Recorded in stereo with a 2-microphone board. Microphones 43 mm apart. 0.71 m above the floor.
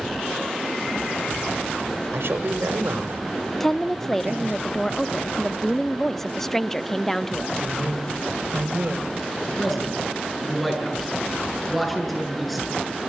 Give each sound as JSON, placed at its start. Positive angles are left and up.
{"t": 2.1, "sound": "a man speaking", "side_deg": -70, "distance_m": 3.5}
{"t": 3.6, "sound": "a woman speaking", "side_deg": 10, "distance_m": 0.6}
{"t": 7.6, "sound": "a man speaking", "side_deg": -40, "distance_m": 3.0}
{"t": 9.5, "sound": "a man speaking", "side_deg": 5, "distance_m": 8.0}